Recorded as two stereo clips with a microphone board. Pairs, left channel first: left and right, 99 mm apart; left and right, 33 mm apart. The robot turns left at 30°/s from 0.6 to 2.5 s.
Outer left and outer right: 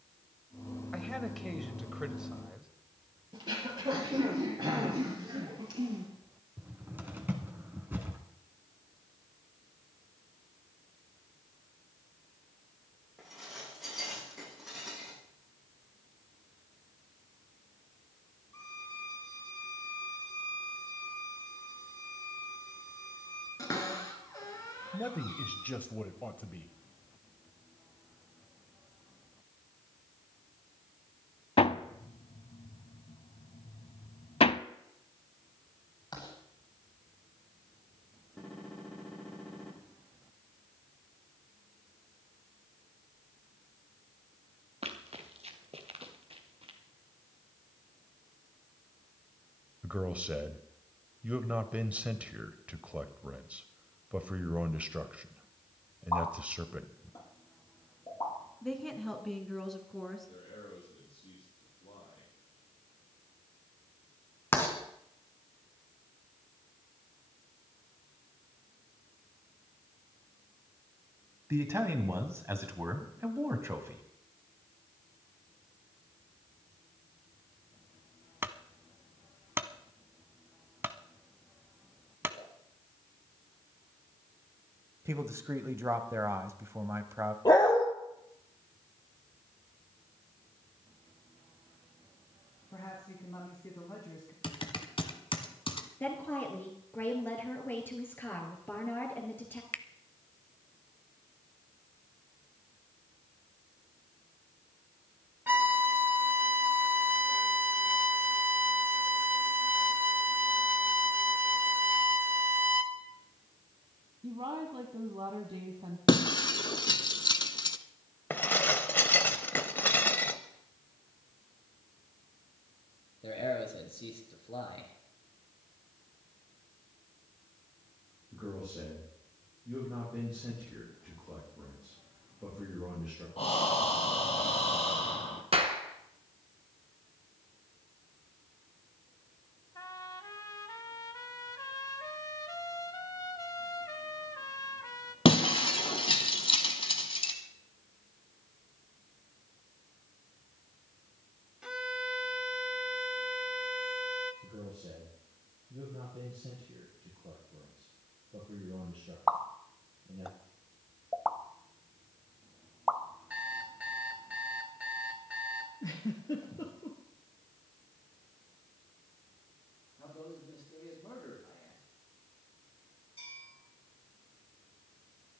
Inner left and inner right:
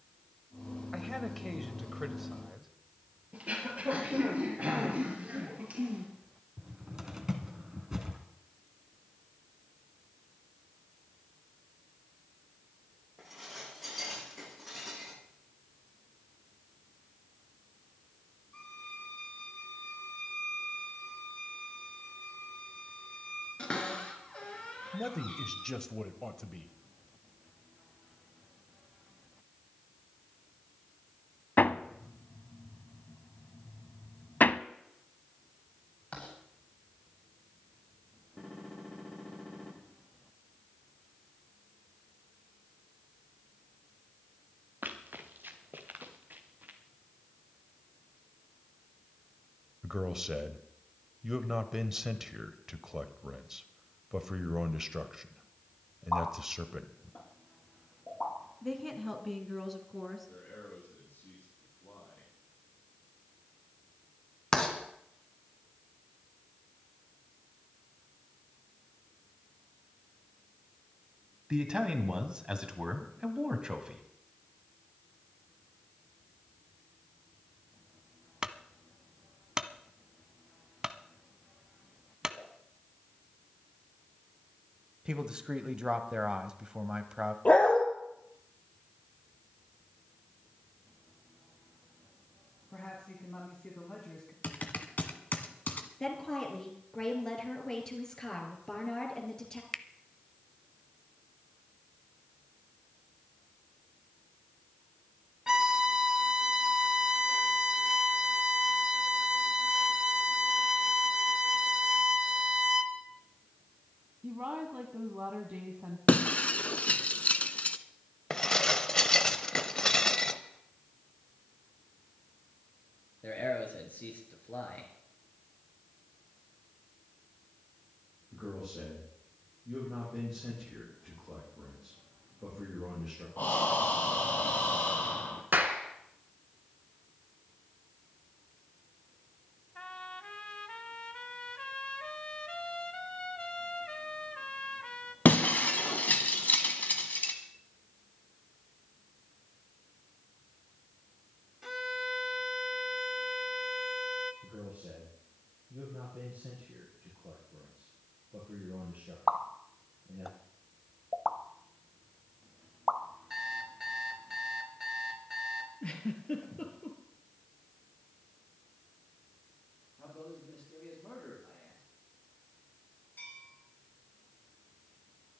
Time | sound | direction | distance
0.9 | a man speaking | 5° left (ahead or behind) | 1.6 m
3.3 | throat clearing | 50° right (ahead or behind) | 5 m
6.6 | a cupboard door | 20° right (ahead or behind) | 2 m
13.2 | dishes clattering | centre (ahead or behind) | 9 m
18.5 | a violin | 35° left (ahead or behind) | 9 m
23.6 | a cupboard door | 35° left (ahead or behind) | 3.5 m
24.9 | a man speaking | 15° left (ahead or behind) | 1.2 m
31.6 | hammering | 65° left (ahead or behind) | 0.5 m
36.1 | writing | 45° left (ahead or behind) | 9 m
38.4 | a gunshot | 5° left (ahead or behind) | 9.5 m
44.8 | running footsteps | 80° right | 2 m
49.8 | a man speaking | 15° right (ahead or behind) | 1.0 m
56.1 | a pop | 40° left (ahead or behind) | 9 m
58.6 | a woman speaking | 5° left (ahead or behind) | 3 m
60.3 | a man speaking | 75° left (ahead or behind) | 9 m
64.5 | writing | 25° left (ahead or behind) | 3 m
71.5 | a man speaking | 25° right (ahead or behind) | 2 m
78.4 | a clunk | 25° right (ahead or behind) | 0.7 m
82.3 | a whoosh | 80° left | 8 m
85.0 | a man speaking | 30° right (ahead or behind) | 1.4 m
87.5 | a dog barking | 40° left (ahead or behind) | 3 m
92.7 | a woman speaking | 35° left (ahead or behind) | 2.5 m
94.4 | typing on a keyboard | 55° left (ahead or behind) | 1.5 m
96.0 | a woman speaking | 20° left (ahead or behind) | 4 m
99.7 | a finger snap | 20° left (ahead or behind) | 0.7 m
105.5 | a violin | 20° right (ahead or behind) | 1.0 m
114.2 | a woman speaking | 55° right (ahead or behind) | 1.8 m
116.1 | breaking glass | 50° left (ahead or behind) | 0.5 m
118.3 | dishes clattering | 20° left (ahead or behind) | 0.6 m
123.2 | a man speaking | 65° left (ahead or behind) | 4 m
128.3 | a man speaking | 5° right (ahead or behind) | 8.5 m
133.4 | breathing | 75° left (ahead or behind) | 3 m
135.5 | a clap | 70° right (ahead or behind) | 2 m
139.8 | a trumpet | 35° left (ahead or behind) | 1.1 m
145.2 | breaking glass | 60° left (ahead or behind) | 1.4 m
151.6 | a violin | 5° right (ahead or behind) | 1.0 m
154.4 | a man speaking | 70° right (ahead or behind) | 5 m
159.3 | a pop | 5° right (ahead or behind) | 0.9 m
163.3 | an alarm clock | 10° right (ahead or behind) | 2 m
165.8 | a giggle | 35° left (ahead or behind) | 3 m
170.0 | a man speaking | 40° left (ahead or behind) | 9 m
173.2 | a bell | 75° left (ahead or behind) | 9.5 m